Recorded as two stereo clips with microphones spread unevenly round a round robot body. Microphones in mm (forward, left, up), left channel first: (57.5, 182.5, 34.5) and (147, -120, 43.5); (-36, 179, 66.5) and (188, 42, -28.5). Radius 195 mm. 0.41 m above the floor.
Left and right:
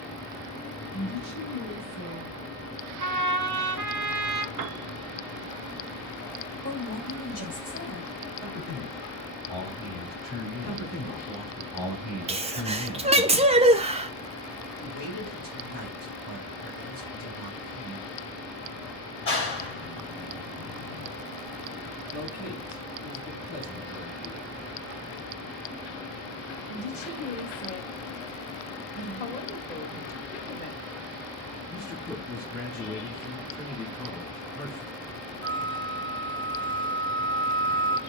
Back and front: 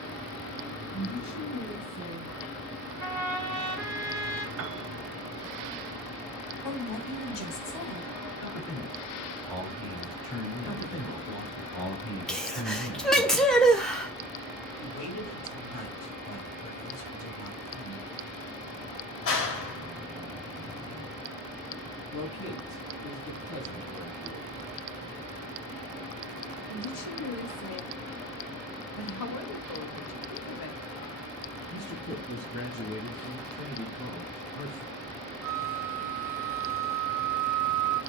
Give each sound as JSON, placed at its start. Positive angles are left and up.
{"t": 0.9, "sound": "a woman speaking", "azimuth_deg": -145, "distance_m": 3.0}
{"t": 3.0, "sound": "a trumpet", "azimuth_deg": -100, "distance_m": 1.4}
{"t": 4.6, "sound": "a piano", "azimuth_deg": -55, "distance_m": 0.8}
{"t": 6.6, "sound": "a woman speaking", "azimuth_deg": 170, "distance_m": 2.5}
{"t": 8.4, "sound": "a man speaking", "azimuth_deg": -145, "distance_m": 5.0}
{"t": 10.7, "sound": "a man speaking", "azimuth_deg": -155, "distance_m": 4.5}
{"t": 12.3, "sound": "a sneeze", "azimuth_deg": -45, "distance_m": 0.7}
{"t": 14.8, "sound": "a man speaking", "azimuth_deg": -135, "distance_m": 3.0}
{"t": 19.2, "sound": "a clap", "azimuth_deg": 180, "distance_m": 2.5}
{"t": 22.1, "sound": "a man speaking", "azimuth_deg": -160, "distance_m": 5.0}
{"t": 26.7, "sound": "a woman speaking", "azimuth_deg": 175, "distance_m": 1.8}
{"t": 31.7, "sound": "a man speaking", "azimuth_deg": -160, "distance_m": 5.0}
{"t": 35.4, "sound": "a flute", "azimuth_deg": -145, "distance_m": 5.5}